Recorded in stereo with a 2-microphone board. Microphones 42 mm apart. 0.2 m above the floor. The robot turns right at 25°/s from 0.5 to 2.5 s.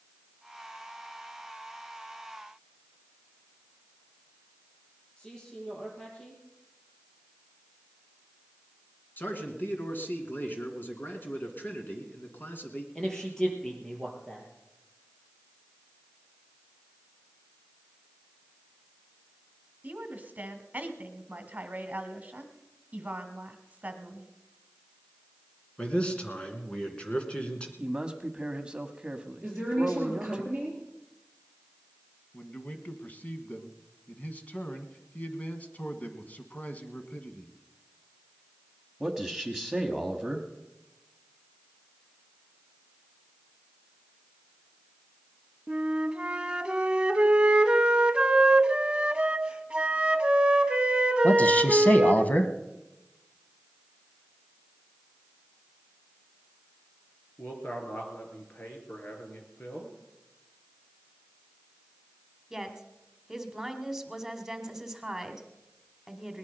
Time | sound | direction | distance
5.2 | a man speaking | 15° left (ahead or behind) | 5.5 m
9.2 | a man speaking | 50° left (ahead or behind) | 2.5 m
12.9 | a man speaking | 15° left (ahead or behind) | 4 m
19.8 | a woman speaking | 40° right (ahead or behind) | 1.4 m
25.8 | a man speaking | 25° left (ahead or behind) | 2.5 m
27.8 | a man speaking | 25° right (ahead or behind) | 1.0 m
29.4 | a woman speaking | 10° right (ahead or behind) | 4 m
32.3 | a man speaking | 35° left (ahead or behind) | 1.4 m
39.0 | a man speaking | 5° right (ahead or behind) | 1.2 m
45.7 | a flute | 25° right (ahead or behind) | 0.8 m
51.2 | a man speaking | 40° left (ahead or behind) | 1.2 m
57.4 | a man speaking | 45° left (ahead or behind) | 3.5 m
62.5 | a woman speaking | 10° right (ahead or behind) | 1.5 m